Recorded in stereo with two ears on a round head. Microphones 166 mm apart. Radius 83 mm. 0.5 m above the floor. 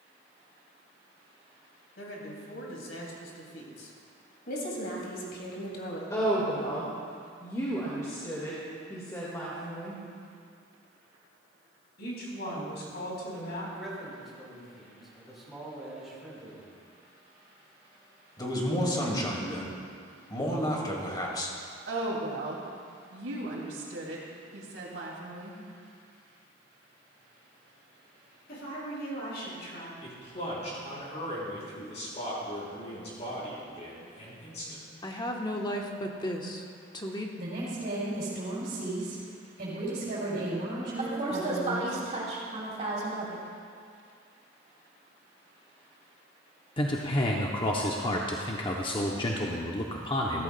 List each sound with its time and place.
2.0 s a man speaking: 70° left (ahead or behind), 2.5 m
4.5 s a woman speaking: 50° left (ahead or behind), 2.5 m
6.1 s a woman speaking: 20° left (ahead or behind), 1.7 m
12.0 s a woman speaking: 60° left (ahead or behind), 4 m
13.8 s a man speaking: centre (ahead or behind), 4 m
18.4 s a man speaking: 20° left (ahead or behind), 2 m
21.9 s a woman speaking: 70° right (ahead or behind), 2.5 m
28.5 s a woman speaking: 55° left (ahead or behind), 5 m
30.0 s a man speaking: 35° left (ahead or behind), 4 m
35.0 s a woman speaking: 25° left (ahead or behind), 1.0 m
37.4 s a woman speaking: 55° right (ahead or behind), 4 m
41.0 s a woman speaking: 40° right (ahead or behind), 2.5 m
46.8 s a man speaking: 25° left (ahead or behind), 0.8 m